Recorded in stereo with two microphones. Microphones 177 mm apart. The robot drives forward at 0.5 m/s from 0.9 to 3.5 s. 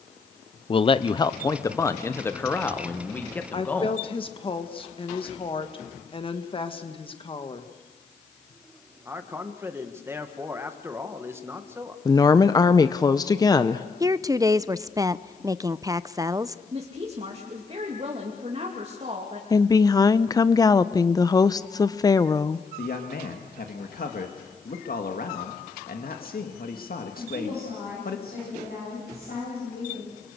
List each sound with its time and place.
0.7 s a man speaking: 30° left (ahead or behind), 0.6 m; by 4.0 s 10° left (ahead or behind), 1.8 m
3.5 s a woman speaking: 30° left (ahead or behind), 1.6 m
9.1 s a man speaking: 15° right (ahead or behind), 1.9 m
12.1 s a woman speaking: 20° left (ahead or behind), 0.7 m
14.0 s a woman speaking: 20° right (ahead or behind), 0.5 m
16.7 s a woman speaking: 35° right (ahead or behind), 2.5 m
19.5 s a woman speaking: 20° left (ahead or behind), 0.6 m
22.8 s a man speaking: 60° left (ahead or behind), 1.8 m
27.2 s a woman speaking: 65° left (ahead or behind), 10 m